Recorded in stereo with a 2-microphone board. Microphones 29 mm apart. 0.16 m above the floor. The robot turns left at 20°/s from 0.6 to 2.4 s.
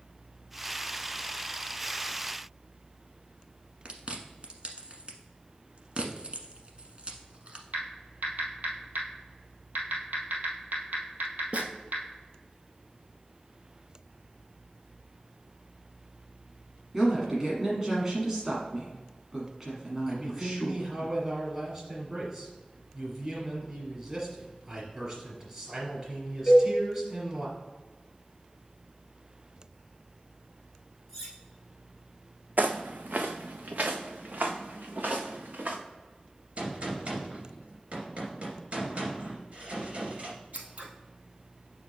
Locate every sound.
3.9 s chewing: 45° right (ahead or behind), 1.1 m
7.7 s typing on a keyboard: 70° right (ahead or behind), 1.5 m
11.5 s a snare drum: 60° right (ahead or behind), 1.0 m
16.9 s a woman speaking: 10° right (ahead or behind), 1.3 m
20.1 s a man speaking: 20° right (ahead or behind), 2.5 m
26.5 s a cowbell: 25° left (ahead or behind), 2.5 m
31.1 s cutlery clinking: 5° left (ahead or behind), 3 m
32.6 s footsteps: 75° right (ahead or behind), 0.6 m; by 35.8 s 80° right, 2 m
36.6 s a gunshot: 50° right (ahead or behind), 2.5 m
40.5 s scissors: 65° right (ahead or behind), 1.5 m